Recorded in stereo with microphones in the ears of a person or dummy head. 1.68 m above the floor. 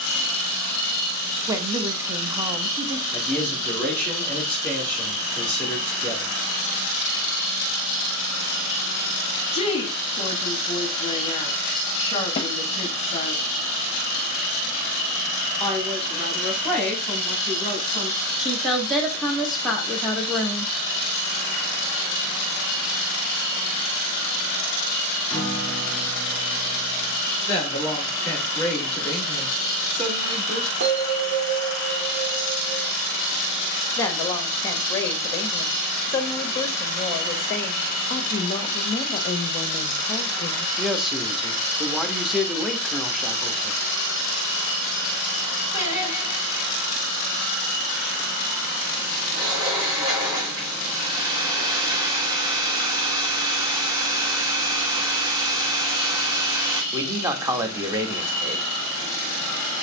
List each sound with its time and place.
1.5 s a woman speaking: 15° right (ahead or behind), 0.6 m
3.1 s a man speaking: 10° left (ahead or behind), 2.5 m
9.5 s a woman speaking: 30° left (ahead or behind), 0.9 m
12.4 s a snare drum: 30° left (ahead or behind), 0.7 m
15.6 s a woman speaking: 5° left (ahead or behind), 2.5 m
18.4 s a woman speaking: centre (ahead or behind), 0.8 m
25.3 s a guitar: 10° left (ahead or behind), 2.5 m
27.5 s a woman speaking: 10° left (ahead or behind), 3 m
30.8 s a bell: 50° right (ahead or behind), 1.6 m
34.0 s a woman speaking: 10° left (ahead or behind), 0.7 m
38.1 s a woman speaking: 25° left (ahead or behind), 0.5 m
40.8 s a man speaking: 5° right (ahead or behind), 0.6 m
45.7 s singing: 20° right (ahead or behind), 4 m
49.4 s a sliding door: 20° right (ahead or behind), 1.3 m
50.9 s a hair dryer: 20° right (ahead or behind), 0.9 m
56.9 s a man speaking: 15° right (ahead or behind), 0.8 m